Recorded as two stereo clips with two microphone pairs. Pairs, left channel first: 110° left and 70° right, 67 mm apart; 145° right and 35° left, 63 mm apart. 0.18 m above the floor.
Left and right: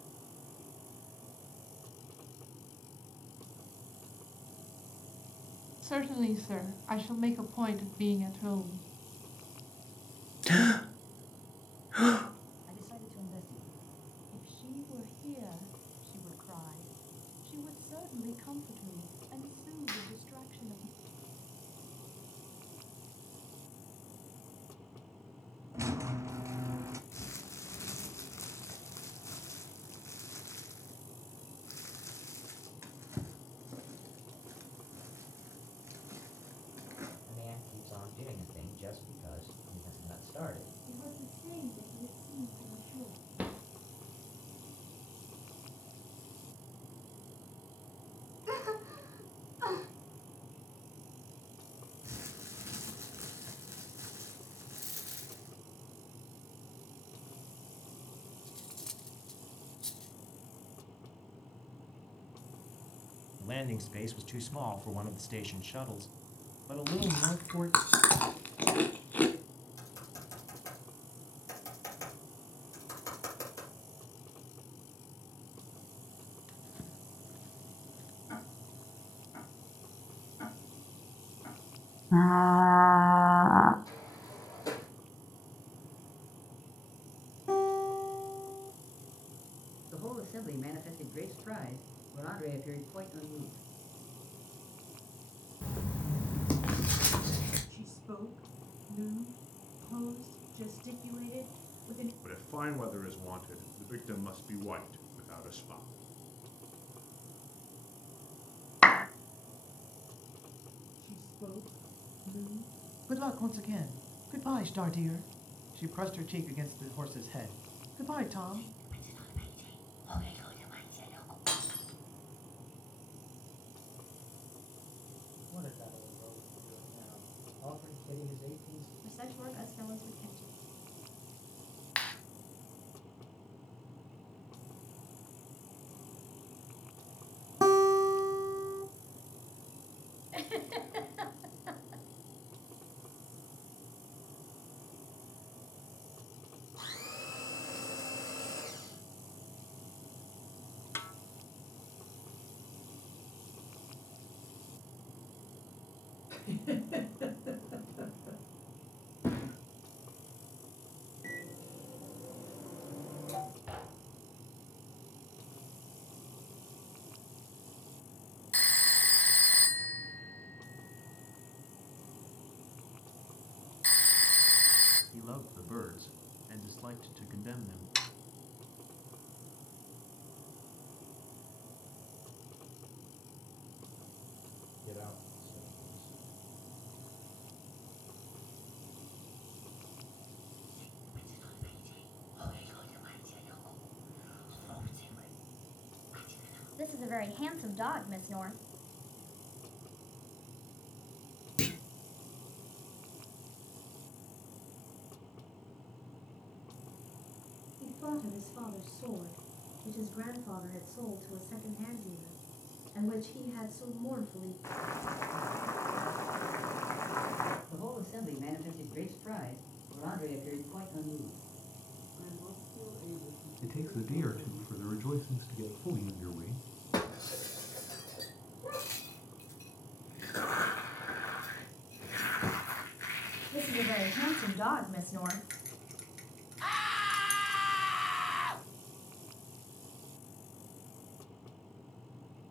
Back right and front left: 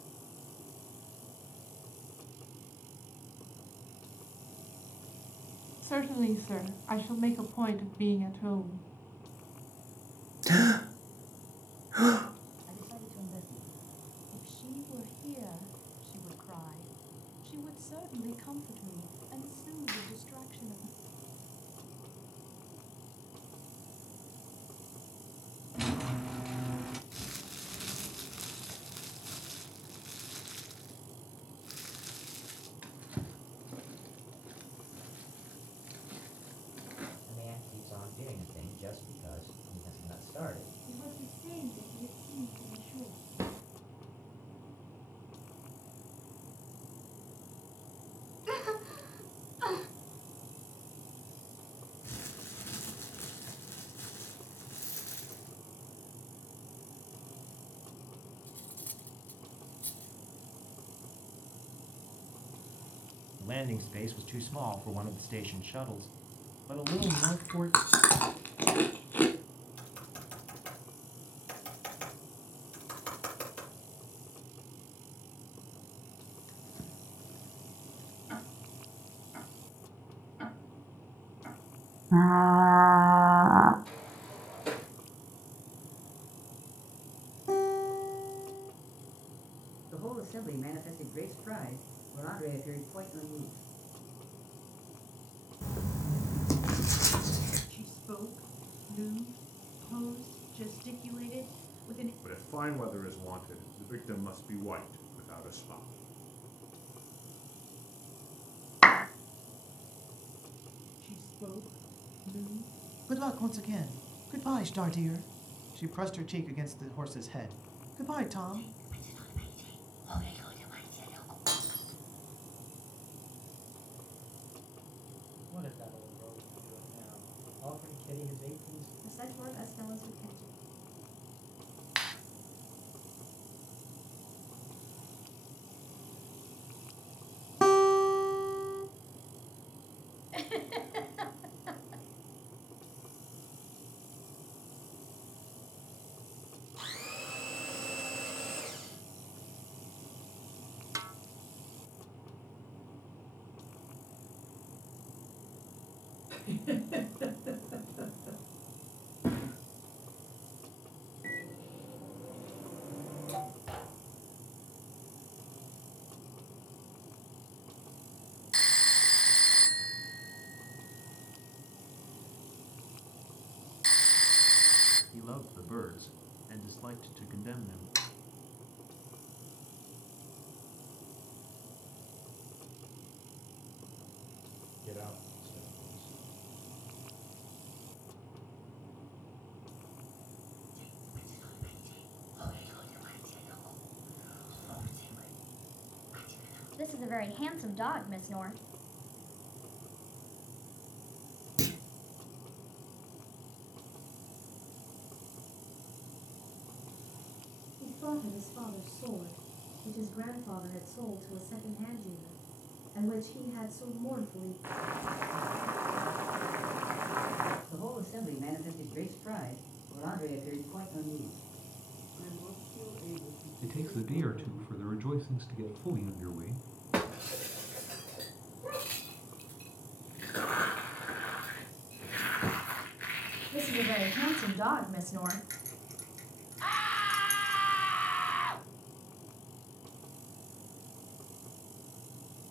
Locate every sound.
5.8 s a woman speaking: 135° right, 1.1 m
10.4 s a gasp: 35° left, 1.4 m
12.7 s a man speaking: 10° left, 1.3 m
14.3 s a woman speaking: 80° right, 1.0 m
19.9 s a clap: 165° left, 4.5 m
25.7 s a squeak: 45° right, 0.6 m
27.1 s crumpling: 125° left, 1.5 m
32.8 s a drawer: 25° right, 1.6 m
37.3 s a man speaking: 170° left, 5.5 m
40.9 s a woman speaking: 55° right, 1.9 m
43.4 s a drawer: straight ahead, 1.1 m
48.5 s a gasp: 40° right, 1.5 m
52.0 s crumpling: 105° right, 2.0 m
54.8 s a dropped coin: 160° right, 1.1 m
58.5 s cutlery clinking: straight behind, 0.7 m
63.4 s a man speaking: 30° left, 1.3 m
66.9 s chewing: 165° left, 1.4 m
69.8 s typing on a keyboard: 145° left, 4.5 m
76.5 s a drawer: 140° right, 1.3 m
78.3 s ticking: 135° left, 4 m
82.1 s frying: 55° left, 0.6 m
83.8 s a sliding door: 135° left, 4.5 m
87.5 s a guitar: 175° right, 4 m
89.9 s a man speaking: straight behind, 2.5 m
95.6 s writing: straight behind, 1.9 m
97.7 s a woman speaking: 80° right, 2.5 m
102.2 s a man speaking: 175° right, 2 m
108.8 s a clap: 160° left, 0.8 m
111.0 s a woman speaking: 130° left, 4.5 m
113.1 s a man speaking: 35° right, 1.1 m
118.5 s whispering: 160° left, 1.5 m
121.5 s breaking glass: 35° left, 1.2 m
125.5 s a man speaking: 115° left, 4.5 m
129.0 s a woman speaking: 175° right, 2 m
132.0 s a clap: 95° left, 1.2 m
137.6 s a guitar: 65° right, 0.9 m
140.3 s a giggle: 95° right, 1.3 m
146.8 s a blender: 130° left, 3.5 m
150.9 s a snare drum: 65° left, 0.6 m
156.3 s a giggle: 160° left, 5 m
159.2 s a thud: 165° left, 3 m
161.2 s a microwave: 155° left, 3.5 m
163.7 s knocking: 50° right, 1.3 m
168.5 s a phone ringing: 150° left, 0.7 m
175.1 s a man speaking: 115° right, 1.1 m
177.9 s sawing: 170° right, 0.8 m
184.8 s a man speaking: 120° left, 5.5 m
190.8 s whispering: 15° right, 1.9 m
196.8 s a woman speaking: 105° right, 1.1 m
201.6 s a clunk: 35° left, 0.7 m
207.8 s a woman speaking: 175° right, 3 m
214.6 s boiling: 80° left, 1.8 m
217.7 s a man speaking: 175° left, 5.5 m
222.2 s a woman speaking: 75° right, 3.5 m
223.6 s a man speaking: 90° left, 1.9 m
226.9 s breaking glass: 110° left, 3 m
228.7 s a crack: 155° left, 3.5 m
233.5 s a woman speaking: 60° left, 2.0 m
235.2 s a bell: 15° left, 2.0 m
236.6 s a scream: 160° right, 1.2 m